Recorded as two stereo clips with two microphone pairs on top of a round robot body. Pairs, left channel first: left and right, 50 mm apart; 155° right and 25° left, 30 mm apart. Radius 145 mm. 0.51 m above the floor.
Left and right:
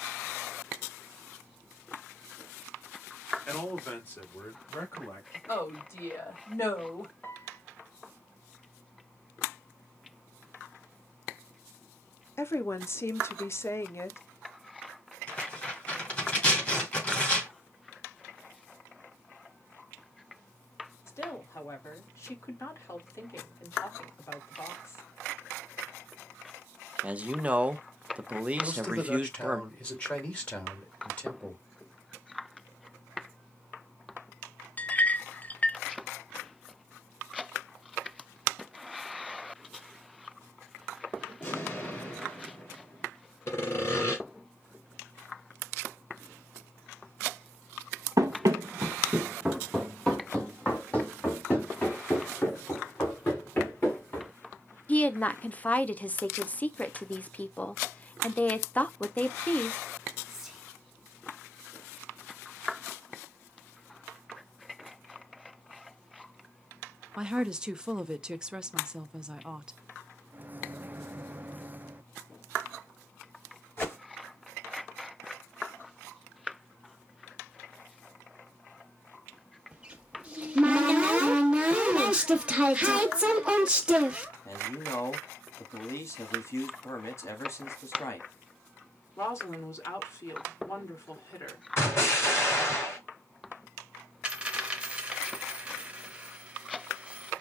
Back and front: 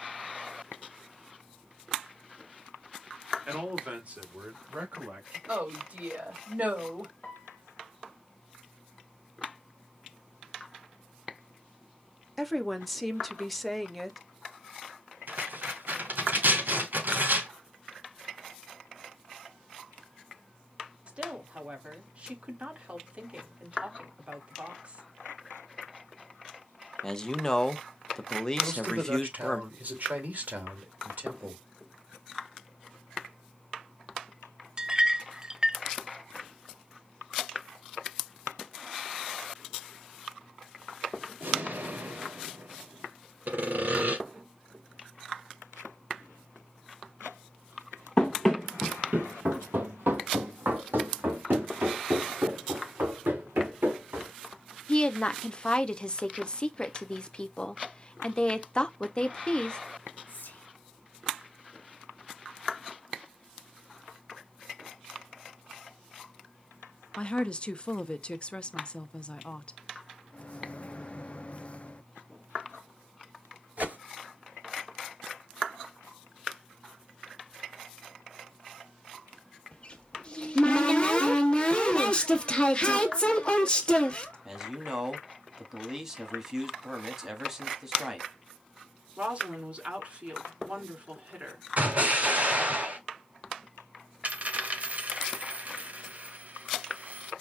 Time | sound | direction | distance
3.5 | a man speaking | 15° left | 1.8 m
5.5 | a woman speaking | 50° left | 2.5 m
7.2 | a piano | 155° left | 0.7 m
12.4 | a woman speaking | 105° left | 0.9 m
15.3 | tearing paper | 30° left | 3.5 m
21.1 | a woman speaking | 60° left | 1.9 m
27.0 | a man speaking | 85° right | 0.9 m
28.6 | a man speaking | 25° left | 2 m
34.8 | a clink | 30° left | 0.6 m
41.4 | an explosion | 40° left | 3 m
43.5 | sawing | 50° left | 1.9 m
48.2 | running footsteps | 100° right | 0.8 m
54.9 | a woman speaking | 150° left | 0.8 m
60.3 | whispering | 165° right | 1.1 m
67.2 | a woman speaking | 120° right | 0.8 m
70.3 | a microwave | 110° right | 0.6 m
73.8 | a whoosh | 45° left | 4 m
79.7 | a cupboard door | 115° right | 1.4 m
84.5 | a man speaking | 85° left | 1.4 m
89.2 | a woman speaking | 65° left | 2 m
91.8 | an explosion | 55° left | 3 m
94.2 | a dropped coin | 15° right | 0.7 m